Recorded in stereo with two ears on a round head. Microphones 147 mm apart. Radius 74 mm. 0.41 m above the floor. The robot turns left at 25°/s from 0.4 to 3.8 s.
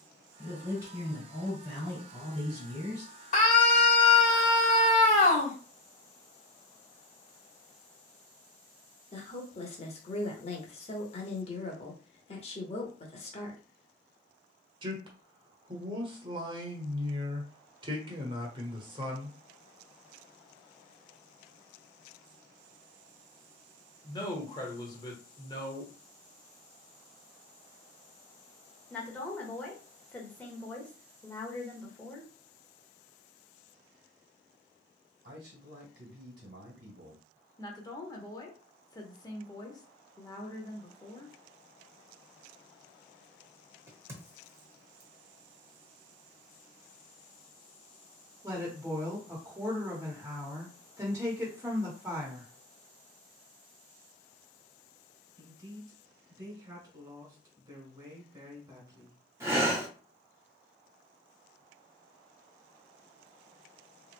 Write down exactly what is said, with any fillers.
You have lived here in the old valley all these years? Ow! The hopelessness grew at length so unendurable that she woke with a start. Jit, who was lying near, taking a nap in the sun. No, cried Elizabeth, no. Not at all, my boy, said the same voice, louder than before. I should like to be to my people. Not at all, my boy, said the same voice, louder than before. Let it boil a quarter of an hour, then take it from the fire. Indeed, they had lost their way very badly.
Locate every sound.
0.4 s a man speaking: 20° right, 1.8 m; by 3.1 s 85° right, 1.8 m
3.3 s a scream: 45° left (ahead or behind), 1.2 m
9.1 s a woman speaking: 40° left (ahead or behind), 0.9 m
14.8 s a man speaking: 30° right (ahead or behind), 1.0 m
24.0 s a man speaking: 25° left (ahead or behind), 1.1 m
28.9 s a woman speaking: 10° left (ahead or behind), 1.0 m
35.2 s a man speaking: 60° right (ahead or behind), 1.6 m
37.6 s a woman speaking: 20° left (ahead or behind), 0.7 m
43.9 s a crack: 15° right (ahead or behind), 0.9 m
48.4 s a woman speaking: 15° right (ahead or behind), 0.9 m
55.4 s a man speaking: 25° right (ahead or behind), 1.5 m
59.4 s breathing: 15° right (ahead or behind), 1.6 m